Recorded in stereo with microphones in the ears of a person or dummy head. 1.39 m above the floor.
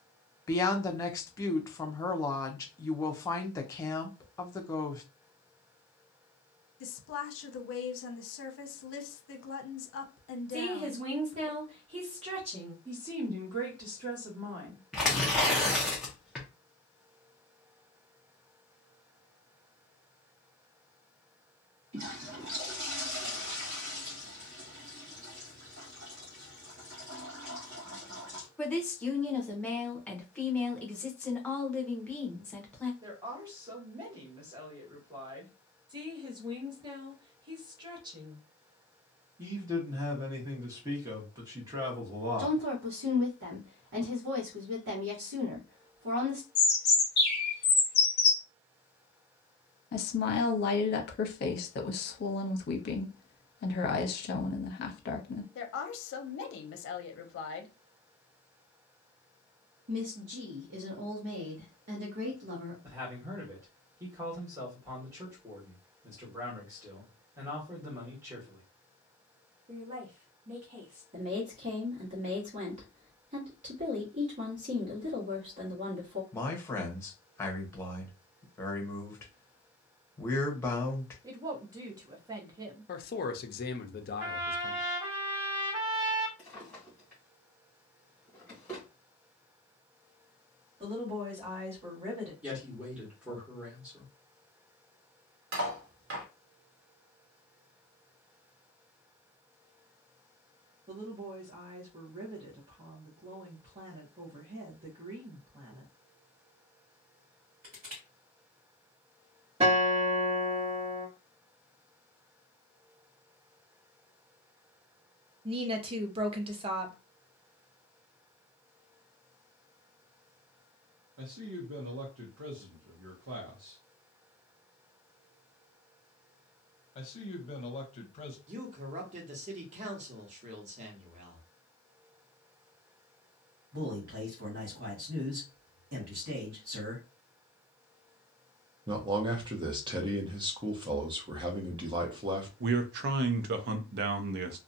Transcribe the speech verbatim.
Beyond the next butte from her lodge, you will find the camp of the ghost. The splash of the waves on the surface lifts the gluttons up and down. See his wings now? He's stretching. He seemed in great distress of mind. For this union of the male and female exists in all living beings and plants. There are so many, Miss Elliot replied. See his wings now? He's stretching. Eve didn't have anything to speak of, but she traveled a lot. John Thorpe was soon with them, and his voice was with them yet sooner, for on the... A smile lighted up her face that was swollen with weeping, and her eyes shone in the half-darkness. There are so many, Miss Elliot replied. Miss G is an old maid, and a great lover. But having heard of it, he called himself upon the churchwarden, Mister Brownrigg still, and offered the money cheerfully. For your life, make haste. The maids came, and the maids went, and to Billy each one seemed a little worse than the one before. My friends, I replied, very moved, we're bound. It won't do to offend him. Arthoris examined the dial of his compass. The little boy's eyes were riveted. Yet he waited for her answer. The little boy's eyes were riveted upon the glowing planet overhead, the green planet. Nina, too, broke into sob. I see you've been elected president of your class. I see you've been elected president. You corrupted the city council, shrilled Samuel. Bully place for a nice quiet snooze. Empty stage, sir. Not long after this, Teddy and his schoolfellows were having a delightful afternoon. We are trying to hunt down the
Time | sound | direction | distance
0.5 | a woman speaking | 20° left (ahead or behind) | 0.5 m
6.8 | a woman speaking | 70° left (ahead or behind) | 0.7 m
10.5 | a woman speaking | 35° right (ahead or behind) | 1.2 m
12.8 | a woman speaking | 25° right (ahead or behind) | 1.5 m
14.9 | tearing paper | centre (ahead or behind) | 0.5 m
21.9 | a toilet flushing | 65° right (ahead or behind) | 1.2 m
28.6 | a woman speaking | 10° left (ahead or behind) | 0.8 m
33.0 | a woman speaking | 20° right (ahead or behind) | 1.2 m
35.9 | a woman speaking | 30° right (ahead or behind) | 0.9 m
39.4 | a man speaking | 20° right (ahead or behind) | 0.9 m
42.4 | a woman speaking | 60° right (ahead or behind) | 1.0 m
46.5 | a bird | 50° left (ahead or behind) | 0.8 m
49.9 | a woman speaking | 50° left (ahead or behind) | 0.7 m
55.5 | a woman speaking | 70° left (ahead or behind) | 0.7 m
59.9 | a woman speaking | 60° right (ahead or behind) | 0.9 m
62.8 | a man speaking | 15° right (ahead or behind) | 1.3 m
69.7 | a woman speaking | 45° right (ahead or behind) | 1.1 m
71.1 | a woman speaking | 40° right (ahead or behind) | 1.3 m
76.3 | a man speaking | 15° left (ahead or behind) | 1.0 m
81.2 | a woman speaking | 20° right (ahead or behind) | 0.6 m
82.9 | a man speaking | 40° left (ahead or behind) | 0.6 m
84.2 | a trumpet | 35° right (ahead or behind) | 1.6 m
86.4 | a drawer | 10° left (ahead or behind) | 1.3 m
90.8 | a woman speaking | 30° right (ahead or behind) | 1.4 m
92.4 | a man speaking | 10° right (ahead or behind) | 1.2 m
95.5 | cutlery clinking | 55° right (ahead or behind) | 1.0 m
100.9 | a woman speaking | 30° right (ahead or behind) | 0.8 m
107.6 | crushing | 45° right (ahead or behind) | 1.8 m
109.6 | a guitar | 30° right (ahead or behind) | 1.6 m
115.5 | a woman speaking | 35° right (ahead or behind) | 0.6 m
121.2 | a man speaking | 70° right (ahead or behind) | 0.7 m
127.0 | a man speaking | 35° left (ahead or behind) | 0.8 m
128.5 | a man speaking | 45° right (ahead or behind) | 0.9 m
133.7 | a man speaking | 60° right (ahead or behind) | 1.5 m
138.9 | a man speaking | 25° right (ahead or behind) | 0.6 m
142.6 | a man speaking | 65° right (ahead or behind) | 0.5 m